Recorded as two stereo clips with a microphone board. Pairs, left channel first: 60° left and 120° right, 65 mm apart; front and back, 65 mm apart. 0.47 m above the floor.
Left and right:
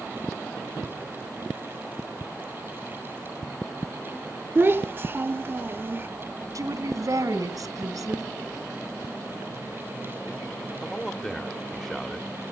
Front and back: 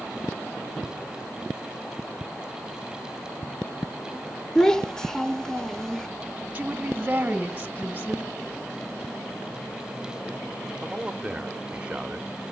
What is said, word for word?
She would be very exclusive. Come almost there, he shouted.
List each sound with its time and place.
4.5 s a child speaking: 75° right, 0.9 m
6.5 s a woman speaking: 115° right, 3 m
10.8 s a man speaking: 135° left, 0.7 m